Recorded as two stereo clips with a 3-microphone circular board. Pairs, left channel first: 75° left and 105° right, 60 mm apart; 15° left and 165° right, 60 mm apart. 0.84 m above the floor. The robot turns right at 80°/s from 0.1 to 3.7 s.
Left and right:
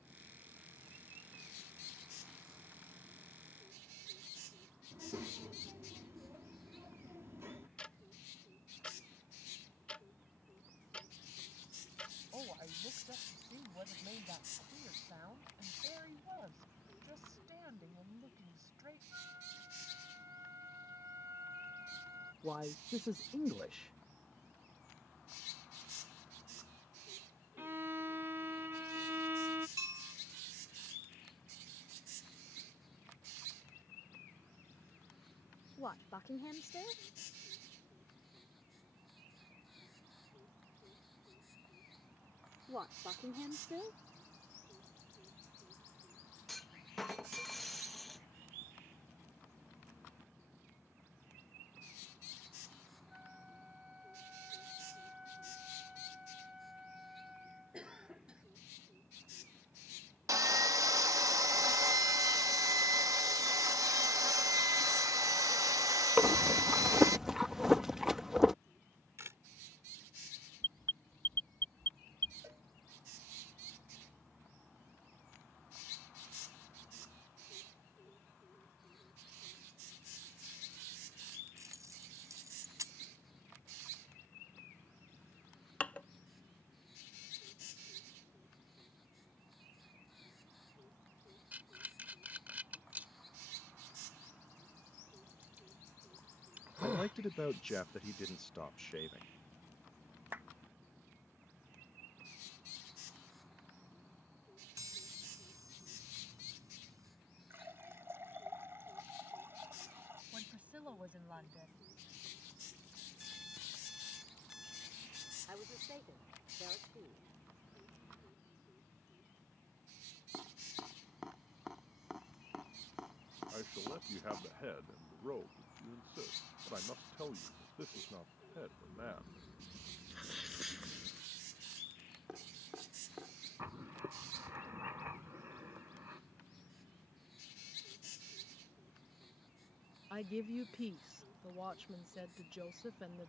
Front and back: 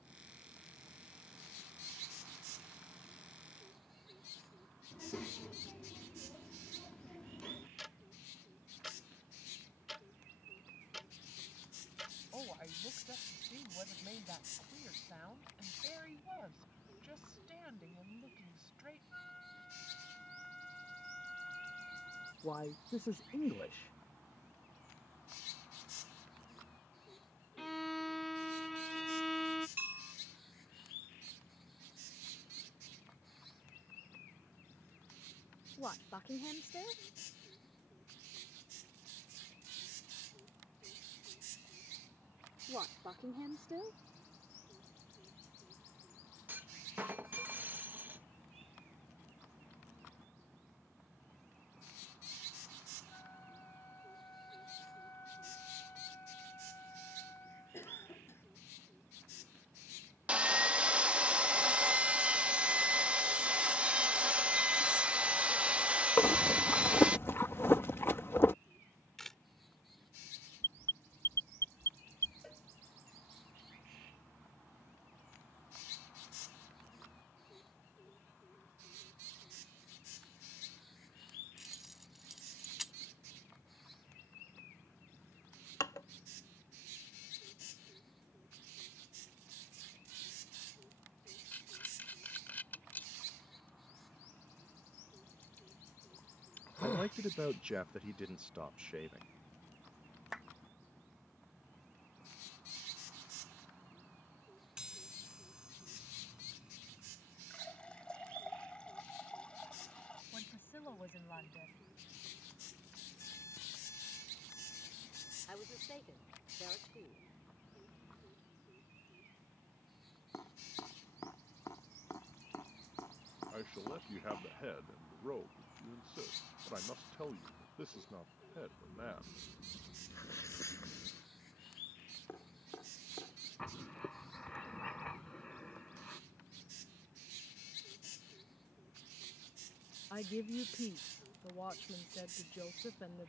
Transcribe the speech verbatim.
Oh, I looked up to see what had made that queer sound, and there he was, just standing and looking straight. Why, this is English. What, Buckingham still? What, Buckingham still? I liked it about Jeff that he didn't stop shaving. When Priscilla was in London. I was mistaken. They're at school. I shall let you have the head and the robe if you insist, but I must tell you that this is not the head of a man. I give you peace, the watchman said to Joseph and the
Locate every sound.
4.9 s a child speaking: 60° right
7.8 s ticking: 110° left
12.3 s a woman speaking: 90° right
19.1 s a flute: 65° right
22.4 s a man speaking: 25° right
27.6 s a violin: 70° right
29.8 s a bell: 110° right
35.8 s a woman speaking: 60° left
42.7 s a woman speaking: 155° right
46.5 s a clunk: 160° left
53.1 s a flute: 30° right
57.7 s a cough: 30° right
60.3 s sawing: 95° right
66.2 s breathing: 25° right
69.2 s a camera shutter: 70° right
70.6 s an alarm: 30° left
72.4 s a cowbell: 65° right
81.6 s keys jangling: 80° right
85.8 s dishes clattering: 10° left
91.5 s breathing: 45° right
96.8 s a man speaking: 145° left
100.3 s a clap: 85° right
104.8 s a chime: 85° right
107.5 s a running tap: 55° right
110.3 s a woman speaking: 40° right
113.2 s an alarm clock: 20° right
115.5 s a woman speaking: 60° right
120.3 s dripping: 25° right
123.5 s a man speaking: 110° right
128.7 s a crack: 40° right
130.1 s a sneeze: 20° right
132.3 s dripping: 30° right
133.6 s writing: 60° right
140.1 s a woman speaking: 25° right